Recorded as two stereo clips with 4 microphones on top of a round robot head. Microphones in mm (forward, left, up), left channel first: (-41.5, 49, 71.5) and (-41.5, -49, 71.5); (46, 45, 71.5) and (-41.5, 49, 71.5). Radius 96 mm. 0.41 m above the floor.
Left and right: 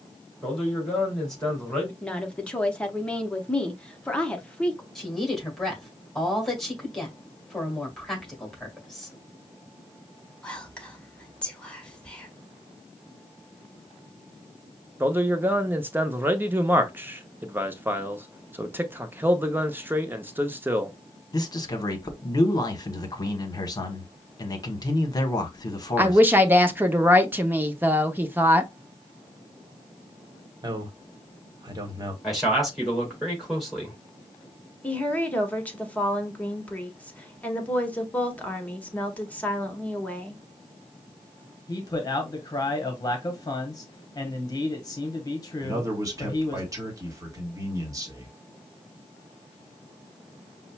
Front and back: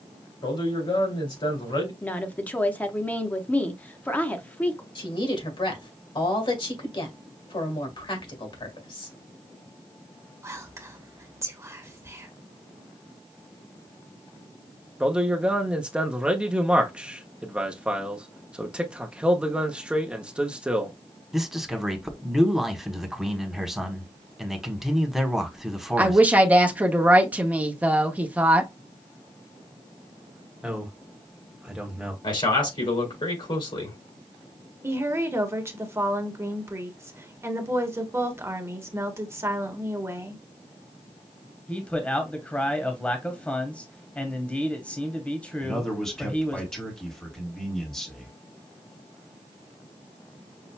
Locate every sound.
0.4 s a man speaking: 5° left, 2.5 m
2.0 s a woman speaking: 30° left, 0.8 m
5.0 s a woman speaking: 5° left, 2.0 m
10.4 s whispering: 160° left, 1.5 m
15.0 s a man speaking: 125° right, 0.8 m
21.3 s a man speaking: 95° left, 1.1 m
26.0 s a woman speaking: 135° right, 0.8 m
30.6 s a man speaking: 105° right, 1.2 m
32.2 s a man speaking: straight ahead, 2.5 m
34.8 s a woman speaking: 150° left, 1.2 m
41.7 s a man speaking: 65° left, 1.0 m
45.6 s a man speaking: 80° right, 1.5 m